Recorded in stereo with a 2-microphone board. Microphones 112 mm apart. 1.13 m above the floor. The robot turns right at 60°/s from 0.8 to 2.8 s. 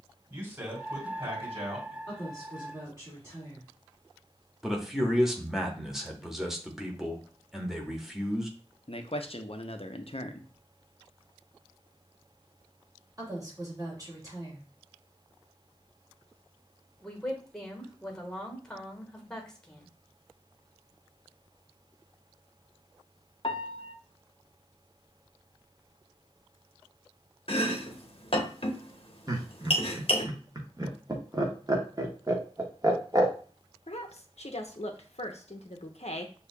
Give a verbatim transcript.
You said put the package out. Others was about to retire. But a furious madness had possessed the people, and they refused. And they questioned one another in turn. Others was about to retire. We whipped them with a long thong of buckskin. Perhaps she just looked first into the bouquet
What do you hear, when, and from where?
0.3 s a man speaking: 150° right, 1.9 m; by 2.0 s 80° right, 1.9 m
2.1 s a woman speaking: 160° left, 2.0 m; by 3.7 s 155° right, 2.0 m
4.6 s a man speaking: 5° right (ahead or behind), 1.0 m
8.9 s a man speaking: 60° left (ahead or behind), 0.6 m
13.2 s a woman speaking: 30° right (ahead or behind), 2 m
17.0 s a woman speaking: 5° left (ahead or behind), 1.2 m
23.4 s a piano: 55° left (ahead or behind), 0.6 m
27.5 s chopping: 55° left (ahead or behind), 0.8 m
29.3 s laughter: 30° right (ahead or behind), 1.1 m
33.9 s a woman speaking: 70° left (ahead or behind), 0.7 m